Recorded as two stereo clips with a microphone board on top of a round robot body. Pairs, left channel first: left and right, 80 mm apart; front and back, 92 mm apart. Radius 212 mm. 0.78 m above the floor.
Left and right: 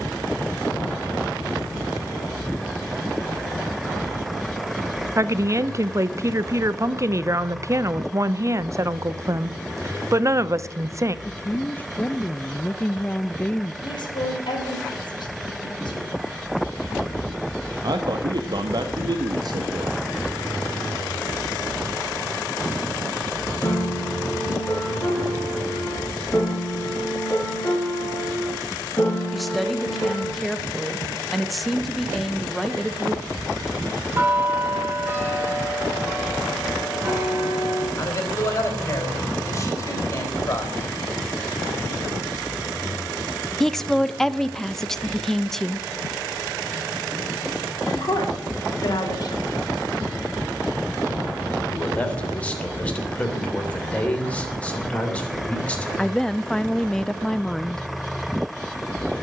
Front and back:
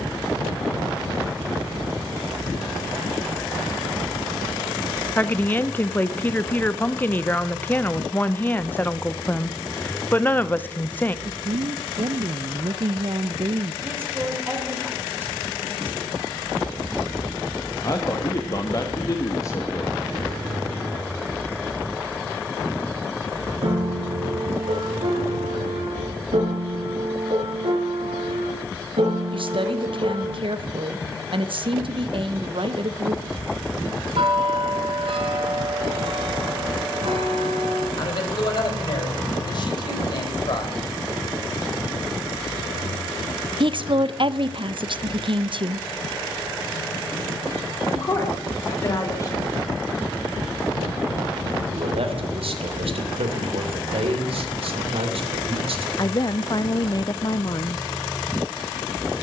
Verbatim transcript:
Raggedy Ann can play Peter, Peter, Pumpkin Eater on the piano with one hand, said Uncle Clem. But none of us can sing. Who's trembling and making round babies? I thought he had gone back to Italy, said Dora. He studied the cannon carefully, and it seemed to be aimed right at a group. I'm going to blow another canary. Is she too? Nanny cried. He explored every passage that he came to. Of course, said Alice. Well, that's a good story. It's been perfect work for days, some nights, for weeks. I then finally made up my mind.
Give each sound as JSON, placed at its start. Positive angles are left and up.
{"t": 5.2, "sound": "a woman speaking", "azimuth_deg": -60, "distance_m": 1.1}
{"t": 11.2, "sound": "a woman speaking", "azimuth_deg": 155, "distance_m": 0.7}
{"t": 13.8, "sound": "a woman speaking", "azimuth_deg": 110, "distance_m": 4.0}
{"t": 17.8, "sound": "a man speaking", "azimuth_deg": -55, "distance_m": 1.4}
{"t": 23.6, "sound": "a piano", "azimuth_deg": 155, "distance_m": 4.0}
{"t": 29.3, "sound": "a woman speaking", "azimuth_deg": 180, "distance_m": 1.6}
{"t": 33.3, "sound": "a bell", "azimuth_deg": -160, "distance_m": 4.0}
{"t": 38.0, "sound": "a man speaking", "azimuth_deg": 40, "distance_m": 5.0}
{"t": 43.6, "sound": "a woman speaking", "azimuth_deg": 175, "distance_m": 0.8}
{"t": 47.9, "sound": "a woman speaking", "azimuth_deg": 55, "distance_m": 4.0}
{"t": 51.7, "sound": "a man speaking", "azimuth_deg": 165, "distance_m": 3.0}
{"t": 56.0, "sound": "a woman speaking", "azimuth_deg": 10, "distance_m": 0.6}